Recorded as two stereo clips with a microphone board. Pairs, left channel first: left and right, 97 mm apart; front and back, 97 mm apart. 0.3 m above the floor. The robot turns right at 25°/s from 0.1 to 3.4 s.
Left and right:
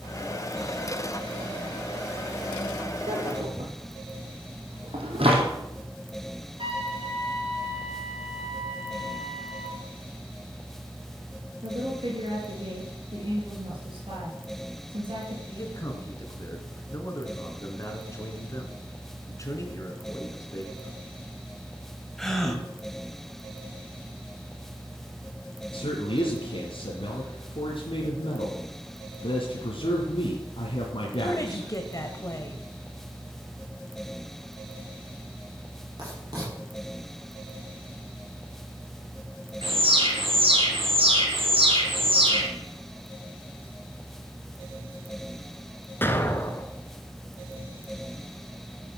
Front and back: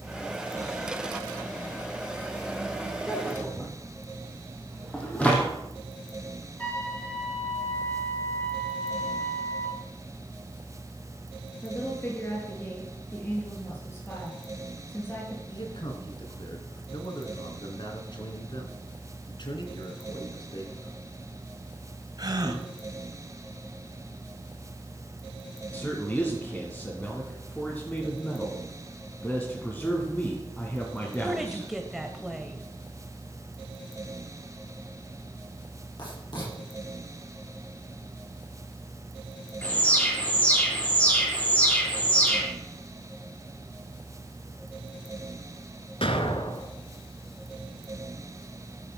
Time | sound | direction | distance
3.1 | a drawer | 85° right | 4 m
6.6 | a trumpet | 70° right | 5 m
11.6 | a woman speaking | 65° right | 5.5 m
15.5 | a man speaking | 35° left | 3 m
22.2 | a gasp | 175° left | 1.7 m
25.7 | a man speaking | 75° left | 2.5 m
31.2 | a woman speaking | 95° left | 1.3 m
36.0 | writing | 45° right | 7.5 m
39.6 | an alarm | 70° right | 5.5 m
46.0 | an explosion | 20° left | 1.2 m